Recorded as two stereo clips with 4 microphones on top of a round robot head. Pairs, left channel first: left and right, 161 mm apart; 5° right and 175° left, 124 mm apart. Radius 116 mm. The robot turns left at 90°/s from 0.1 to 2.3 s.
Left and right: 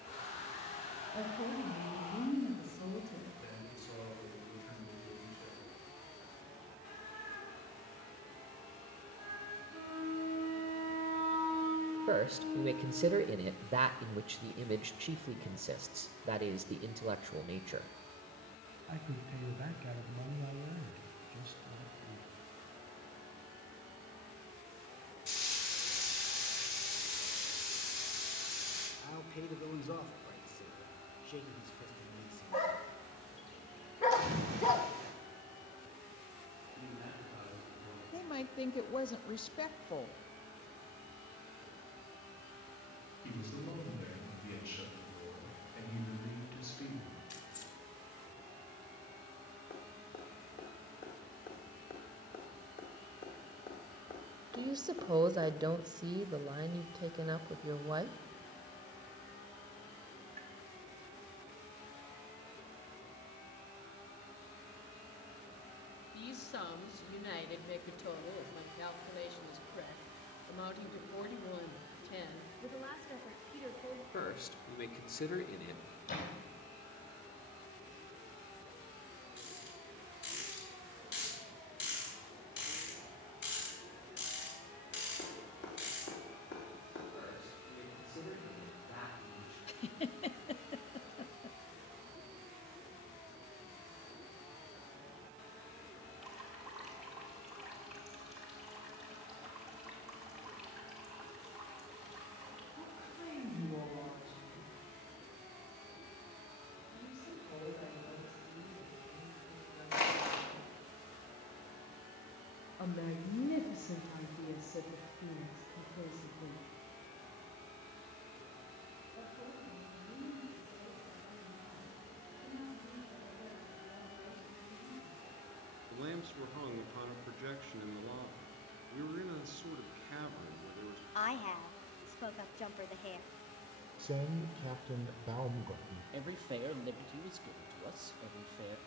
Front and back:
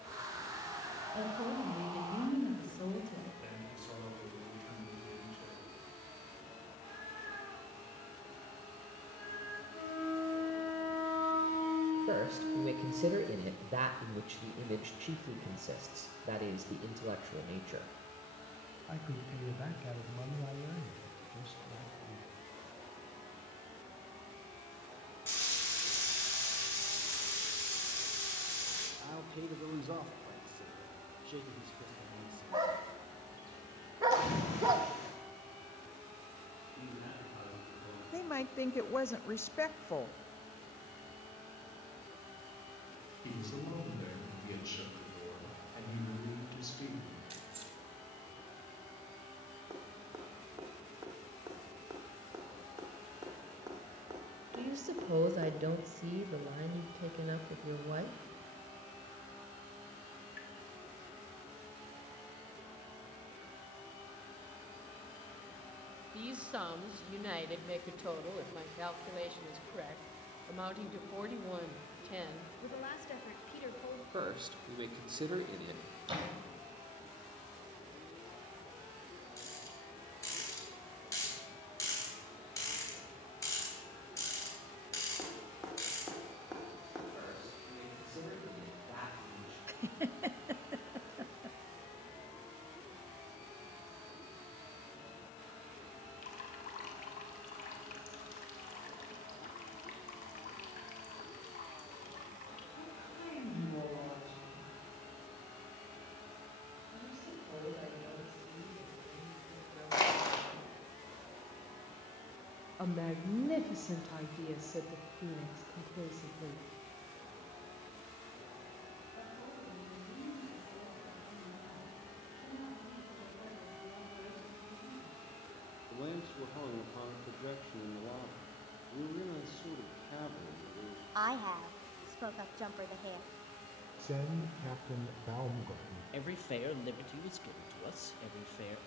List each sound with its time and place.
1.1 s a woman speaking: 150° left, 2 m; by 3.3 s 50° left, 2 m
3.4 s a man speaking: 90° left, 5 m
6.6 s a cat meowing: 105° left, 7 m
9.7 s a flute: 5° left, 4.5 m
12.1 s a man speaking: 135° right, 0.5 m
18.9 s a man speaking: 90° right, 1.1 m
25.3 s frying: 65° left, 4.5 m
29.0 s a man speaking: 125° left, 1.1 m
32.5 s a dog barking: 125° left, 1.1 m
34.1 s a splash: 40° right, 2.5 m
36.8 s a man speaking: 20° right, 3.5 m
38.1 s a woman speaking: 55° left, 0.5 m
43.2 s a man speaking: 55° left, 3.5 m
47.3 s keys jangling: 130° left, 1.7 m
49.7 s dripping: 110° left, 1.5 m
54.5 s a woman speaking: 155° right, 0.5 m
60.4 s tapping: 30° right, 0.6 m
66.1 s a woman speaking: 95° left, 1.2 m
72.6 s a woman speaking: 5° left, 0.9 m
74.1 s a man speaking: 120° left, 0.9 m
76.1 s a door slam: 125° left, 4.5 m
79.4 s a rattle: 60° left, 3.5 m
85.2 s dripping: 80° left, 3 m
87.1 s a man speaking: 80° left, 3.5 m
89.7 s a giggle: 115° left, 0.6 m
96.2 s dripping: straight ahead, 1.5 m
102.7 s a woman speaking: 5° left, 2.5 m
106.9 s a woman speaking: 80° left, 7.5 m
109.9 s crushing: 55° left, 2.5 m
112.8 s a woman speaking: 85° left, 0.9 m
119.1 s a woman speaking: 40° left, 3.5 m
125.9 s a man speaking: 70° right, 0.6 m
131.2 s a woman speaking: 125° left, 0.7 m
134.0 s a man speaking: 130° right, 0.7 m
136.1 s a man speaking: 30° right, 0.6 m